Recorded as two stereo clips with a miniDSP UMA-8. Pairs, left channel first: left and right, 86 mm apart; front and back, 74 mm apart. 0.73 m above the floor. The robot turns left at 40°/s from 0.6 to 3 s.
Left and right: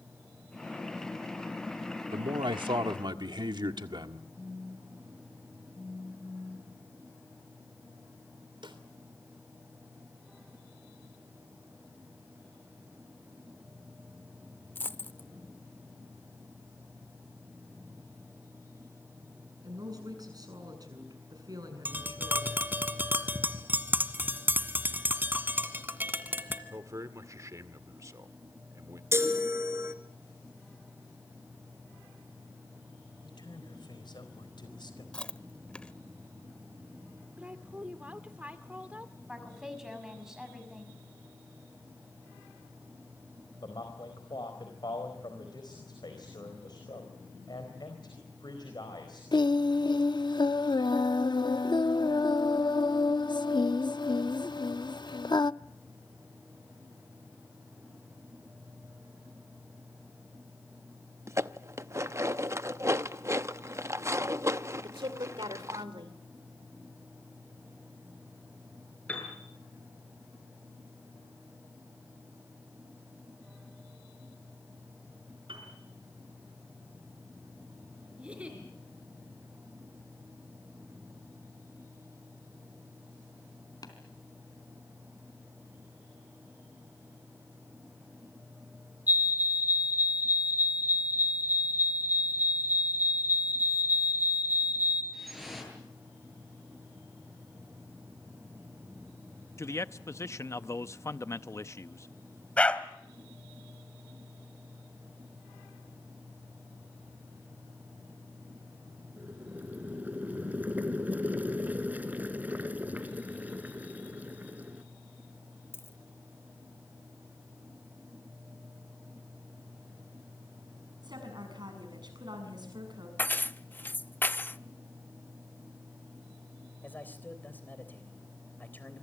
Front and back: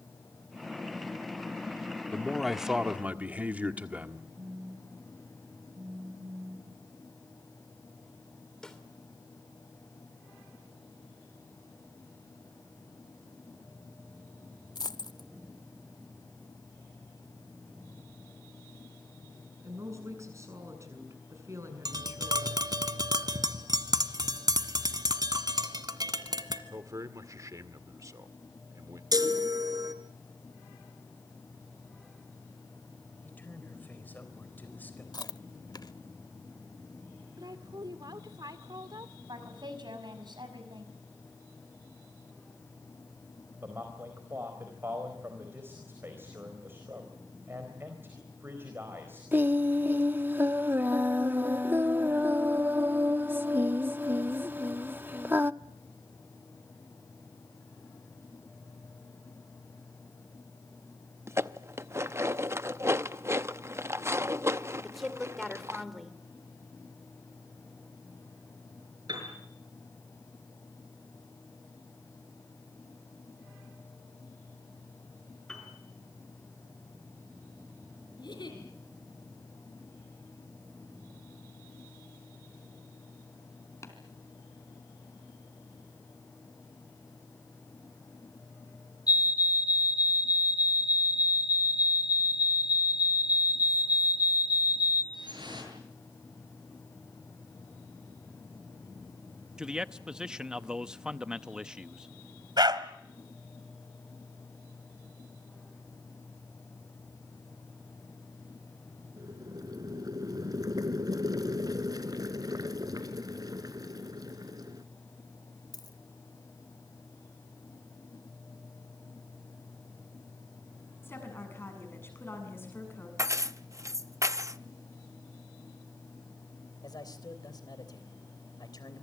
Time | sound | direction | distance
2.1 | a man speaking | 75° right | 1.5 m
4.4 | a phone buzzing | 145° left | 1.7 m
8.6 | a snare drum | 80° right | 3 m
14.8 | a dropped coin | 25° left | 0.7 m
19.6 | a woman speaking | 130° right | 7.5 m
21.9 | tapping | 155° right | 1.5 m
26.7 | a man speaking | 140° right | 1.7 m
29.1 | a chime | 150° right | 2.5 m
33.2 | a man speaking | 65° left | 4 m
35.1 | chewing | 15° left | 0.8 m
37.4 | a woman speaking | 160° right | 2 m
39.3 | a woman speaking | 175° right | 6 m
43.6 | a man speaking | 120° left | 4.5 m
49.3 | singing | 120° left | 0.6 m
55.6 | ticking | 175° left | 8 m
61.3 | dishes clattering | 135° right | 0.6 m
64.8 | a woman speaking | 90° right | 2.5 m
69.1 | a piano | 165° left | 6.5 m
75.5 | a piano | 85° right | 6.5 m
78.2 | a giggle | 10° right | 5 m
83.8 | tapping | 50° left | 3.5 m
89.1 | a fire alarm | 20° right | 5 m
95.1 | dripping | straight behind | 9.5 m
99.6 | a man speaking | 105° left | 0.6 m
102.6 | a dog barking | 165° left | 1.4 m
109.2 | boiling | 155° right | 1.3 m
115.7 | a dropped coin | 30° left | 2.5 m
121.0 | a woman speaking | 60° right | 7 m
123.2 | keys jangling | 150° left | 0.6 m
126.8 | a man speaking | 25° left | 3.5 m